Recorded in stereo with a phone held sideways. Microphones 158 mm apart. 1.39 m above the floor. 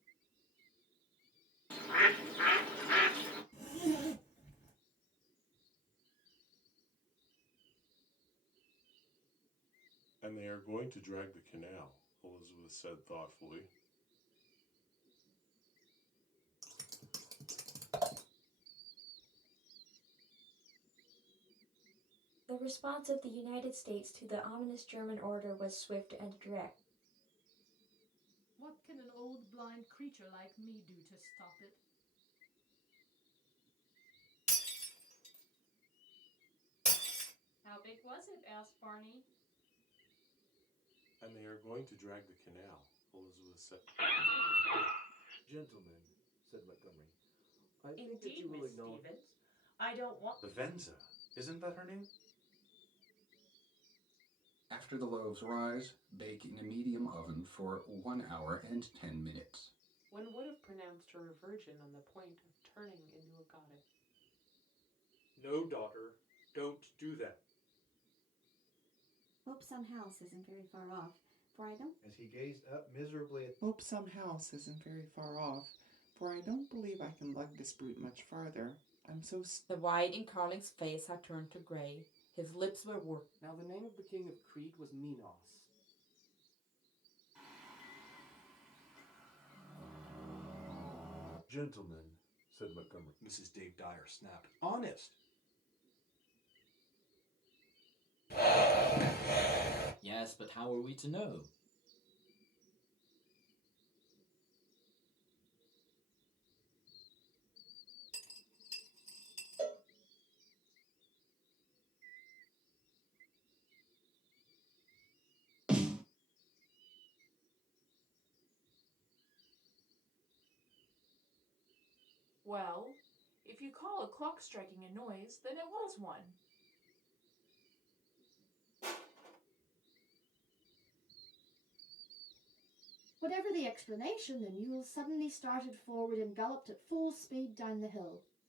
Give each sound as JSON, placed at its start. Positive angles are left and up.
{"t": 1.7, "sound": "a bird", "side_deg": 10, "distance_m": 0.9}
{"t": 3.5, "sound": "a zipper", "side_deg": 40, "distance_m": 1.6}
{"t": 10.2, "sound": "a man speaking", "side_deg": 55, "distance_m": 0.7}
{"t": 16.6, "sound": "scissors", "side_deg": -20, "distance_m": 0.6}
{"t": 22.5, "sound": "a woman speaking", "side_deg": -40, "distance_m": 0.9}
{"t": 28.6, "sound": "a woman speaking", "side_deg": 70, "distance_m": 1.5}
{"t": 34.5, "sound": "breaking glass", "side_deg": 45, "distance_m": 1.6}
{"t": 37.6, "sound": "a woman speaking", "side_deg": 70, "distance_m": 1.4}
{"t": 41.2, "sound": "a man speaking", "side_deg": 20, "distance_m": 0.7}
{"t": 43.9, "sound": "a scream", "side_deg": 60, "distance_m": 1.3}
{"t": 45.5, "sound": "a man speaking", "side_deg": -45, "distance_m": 0.7}
{"t": 48.0, "sound": "a woman speaking", "side_deg": 75, "distance_m": 1.4}
{"t": 50.4, "sound": "a man speaking", "side_deg": -5, "distance_m": 1.0}
{"t": 54.7, "sound": "a man speaking", "side_deg": -30, "distance_m": 0.8}
{"t": 60.1, "sound": "a woman speaking", "side_deg": -5, "distance_m": 1.1}
{"t": 65.4, "sound": "a woman speaking", "side_deg": 75, "distance_m": 1.1}
{"t": 69.5, "sound": "a woman speaking", "side_deg": -35, "distance_m": 0.6}
{"t": 72.0, "sound": "a man speaking", "side_deg": 60, "distance_m": 1.0}
{"t": 73.6, "sound": "a woman speaking", "side_deg": -55, "distance_m": 0.6}
{"t": 79.7, "sound": "a woman speaking", "side_deg": 30, "distance_m": 0.8}
{"t": 83.4, "sound": "a man speaking", "side_deg": 15, "distance_m": 0.7}
{"t": 87.3, "sound": "singing", "side_deg": -5, "distance_m": 1.4}
{"t": 91.5, "sound": "a man speaking", "side_deg": 20, "distance_m": 1.1}
{"t": 93.2, "sound": "a man speaking", "side_deg": 75, "distance_m": 0.9}
{"t": 98.3, "sound": "breathing", "side_deg": 75, "distance_m": 0.6}
{"t": 100.0, "sound": "a man speaking", "side_deg": 35, "distance_m": 0.7}
{"t": 108.1, "sound": "a dropped coin", "side_deg": 45, "distance_m": 1.6}
{"t": 109.6, "sound": "a cowbell", "side_deg": -10, "distance_m": 1.3}
{"t": 115.7, "sound": "a snare drum", "side_deg": -5, "distance_m": 0.5}
{"t": 122.5, "sound": "a woman speaking", "side_deg": -15, "distance_m": 0.9}
{"t": 128.8, "sound": "crushing", "side_deg": 45, "distance_m": 1.4}
{"t": 133.2, "sound": "a woman speaking", "side_deg": 75, "distance_m": 1.6}